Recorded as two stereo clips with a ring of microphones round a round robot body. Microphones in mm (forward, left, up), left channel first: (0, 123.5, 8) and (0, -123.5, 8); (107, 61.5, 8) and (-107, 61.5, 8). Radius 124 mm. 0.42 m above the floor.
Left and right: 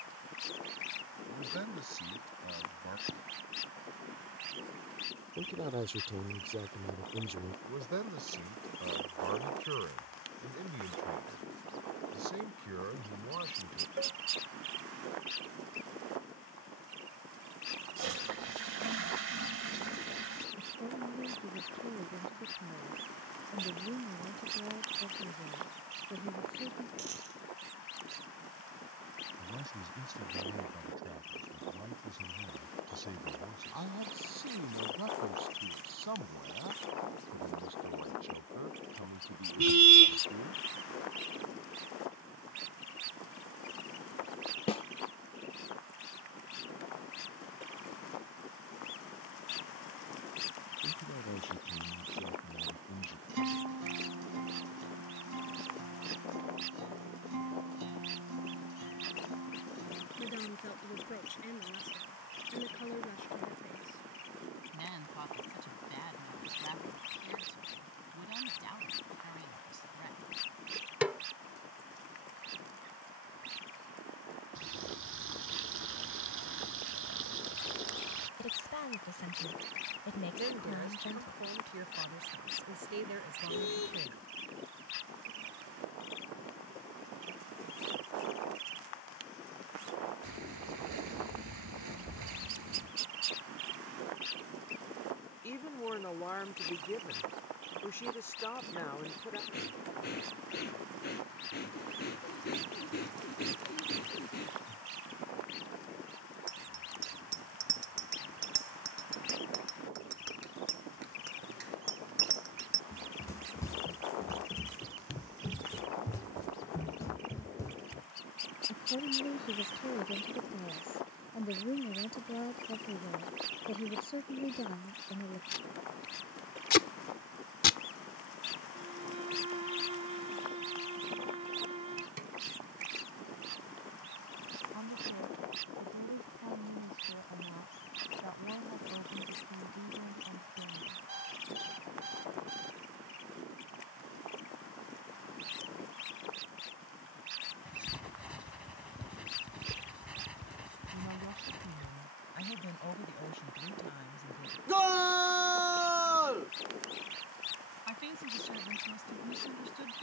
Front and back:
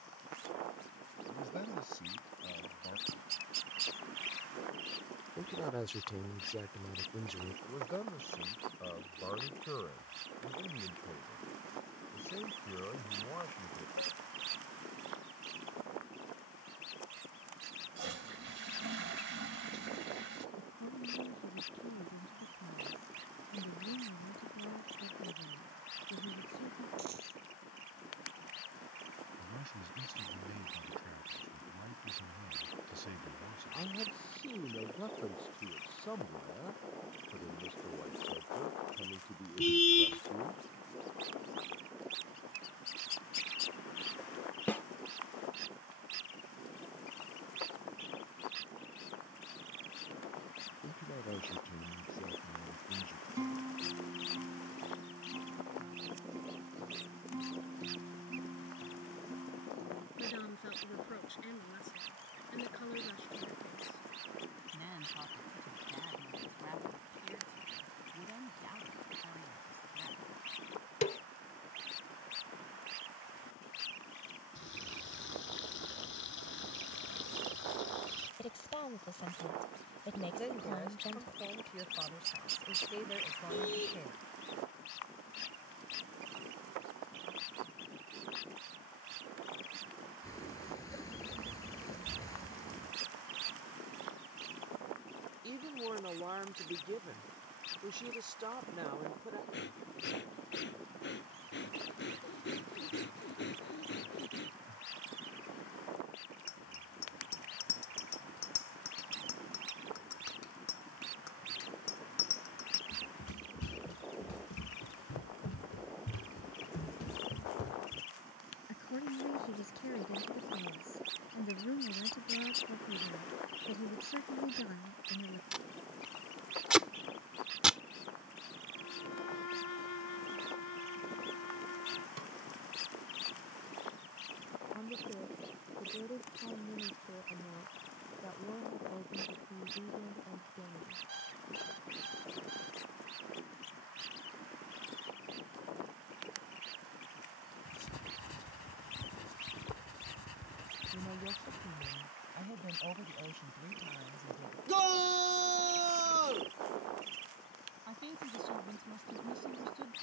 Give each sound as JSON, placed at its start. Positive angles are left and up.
{"t": 1.3, "sound": "a man speaking", "azimuth_deg": -55}
{"t": 3.1, "sound": "a gunshot", "azimuth_deg": -25}
{"t": 5.4, "sound": "a man speaking", "azimuth_deg": -95}
{"t": 7.6, "sound": "a man speaking", "azimuth_deg": -80}
{"t": 14.0, "sound": "a cowbell", "azimuth_deg": -35}
{"t": 18.0, "sound": "a toilet flushing", "azimuth_deg": -130}
{"t": 20.6, "sound": "a woman speaking", "azimuth_deg": -20}
{"t": 27.0, "sound": "a dropped coin", "azimuth_deg": -125}
{"t": 29.4, "sound": "a man speaking", "azimuth_deg": -165}
{"t": 33.7, "sound": "a man speaking", "azimuth_deg": -85}
{"t": 39.6, "sound": "a car horn", "azimuth_deg": -65}
{"t": 44.7, "sound": "a snare drum", "azimuth_deg": 70}
{"t": 50.8, "sound": "a man speaking", "azimuth_deg": 50}
{"t": 53.3, "sound": "a guitar", "azimuth_deg": -105}
{"t": 60.2, "sound": "a woman speaking", "azimuth_deg": 30}
{"t": 64.7, "sound": "a woman speaking", "azimuth_deg": -100}
{"t": 71.0, "sound": "a snare drum", "azimuth_deg": -10}
{"t": 74.5, "sound": "a running tap", "azimuth_deg": -50}
{"t": 78.4, "sound": "a woman speaking", "azimuth_deg": 60}
{"t": 80.3, "sound": "a woman speaking", "azimuth_deg": -85}
{"t": 83.5, "sound": "a car horn", "azimuth_deg": 55}
{"t": 90.2, "sound": "breathing", "azimuth_deg": -80}
{"t": 95.4, "sound": "a woman speaking", "azimuth_deg": 155}
{"t": 99.5, "sound": "breathing", "azimuth_deg": 35}
{"t": 106.5, "sound": "a bicycle bell", "azimuth_deg": -40}
{"t": 112.9, "sound": "running footsteps", "azimuth_deg": 10}
{"t": 118.7, "sound": "a woman speaking", "azimuth_deg": 20}
{"t": 125.5, "sound": "tape being pulled", "azimuth_deg": 95}
{"t": 128.8, "sound": "a violin", "azimuth_deg": -20}
{"t": 132.2, "sound": "a snare drum", "azimuth_deg": -145}
{"t": 134.7, "sound": "a woman speaking", "azimuth_deg": -80}
{"t": 141.1, "sound": "an alarm clock", "azimuth_deg": -150}
{"t": 147.7, "sound": "writing", "azimuth_deg": -5}
{"t": 150.9, "sound": "a woman speaking", "azimuth_deg": -105}
{"t": 152.3, "sound": "a woman speaking", "azimuth_deg": 135}
{"t": 154.7, "sound": "a shout", "azimuth_deg": -165}
{"t": 157.9, "sound": "a woman speaking", "azimuth_deg": -110}